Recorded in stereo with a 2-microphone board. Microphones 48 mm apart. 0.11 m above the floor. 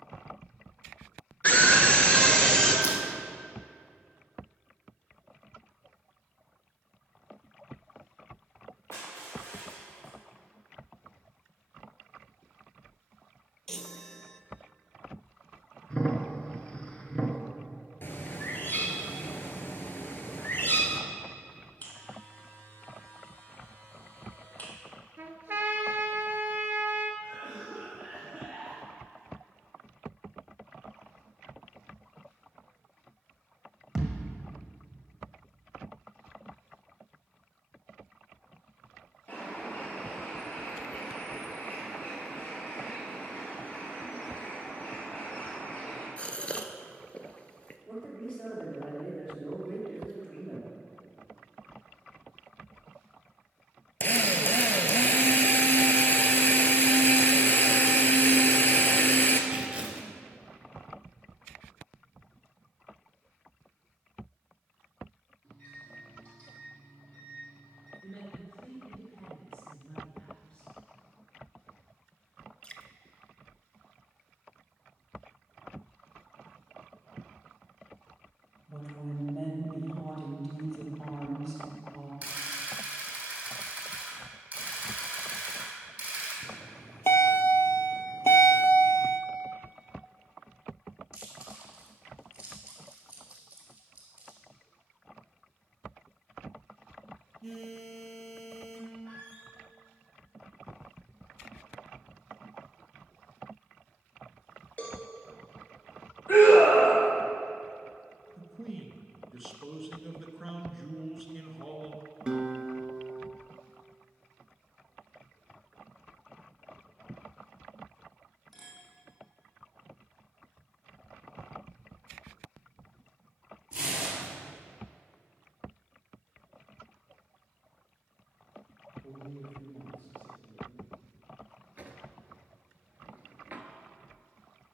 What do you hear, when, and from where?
1.4 s a scream: 35° left (ahead or behind), 1.6 m; by 2.7 s 15° left (ahead or behind), 2.0 m
2.8 s breaking glass: 55° left (ahead or behind), 1.4 m
8.9 s crushing: 70° left (ahead or behind), 4 m
13.7 s a chime: 10° left (ahead or behind), 0.5 m
15.9 s a crack: 25° left (ahead or behind), 0.9 m
18.0 s a bird: 50° left (ahead or behind), 0.9 m
21.8 s a buzzer: 35° left (ahead or behind), 1.3 m
25.2 s a trumpet: 45° right (ahead or behind), 0.8 m
27.2 s a cough: 20° right (ahead or behind), 2 m
34.0 s a thud: 10° right (ahead or behind), 1.9 m
39.3 s a bird: 35° left (ahead or behind), 3 m
46.2 s a gasp: 25° left (ahead or behind), 0.6 m
47.9 s a man speaking: 20° left (ahead or behind), 3 m
54.0 s a drill: 45° left (ahead or behind), 0.8 m
59.5 s tearing paper: 20° right (ahead or behind), 1.6 m
65.4 s a microwave: 30° left (ahead or behind), 3.5 m
68.0 s a woman speaking: 25° left (ahead or behind), 1.9 m
72.6 s dripping: 25° left (ahead or behind), 0.5 m
78.7 s a woman speaking: 5° left (ahead or behind), 3 m
82.2 s a camera shutter: 30° right (ahead or behind), 4 m
86.4 s a bell: 65° left (ahead or behind), 0.8 m
91.1 s chewing: 25° right (ahead or behind), 2 m
97.4 s a phone buzzing: centre (ahead or behind), 1.9 m
99.0 s a squeak: 25° left (ahead or behind), 3.5 m
104.8 s a cowbell: 30° left (ahead or behind), 1.4 m
106.3 s a scream: 55° left (ahead or behind), 3.5 m
108.4 s a man speaking: 5° right (ahead or behind), 1.1 m
112.3 s a guitar: 15° right (ahead or behind), 0.7 m
118.5 s a clink: 5° left (ahead or behind), 3 m
123.7 s tearing paper: 20° right (ahead or behind), 2.5 m
129.0 s a man speaking: 35° left (ahead or behind), 2.5 m
131.8 s a drawer: 35° right (ahead or behind), 0.8 m